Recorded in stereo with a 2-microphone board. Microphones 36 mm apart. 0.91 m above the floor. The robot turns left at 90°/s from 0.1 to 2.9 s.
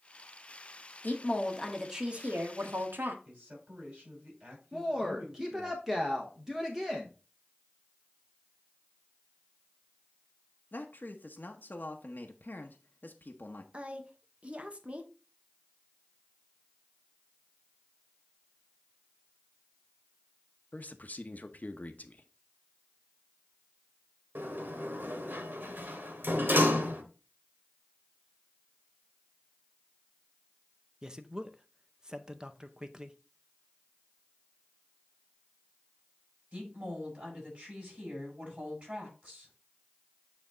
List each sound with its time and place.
1.0 s a woman speaking: 65° left, 1.6 m; by 3.1 s 105° right, 1.6 m
3.2 s a man speaking: 45° right (ahead or behind), 5.5 m
4.7 s a woman speaking: 10° right (ahead or behind), 1.0 m
10.7 s a man speaking: 65° left (ahead or behind), 0.8 m
13.7 s a woman speaking: 30° right (ahead or behind), 1.0 m
20.7 s a man speaking: 50° left (ahead or behind), 0.8 m
24.4 s a sliding door: 70° right (ahead or behind), 1.3 m
31.0 s a man speaking: 15° right (ahead or behind), 0.7 m
36.5 s a woman speaking: 40° right (ahead or behind), 6 m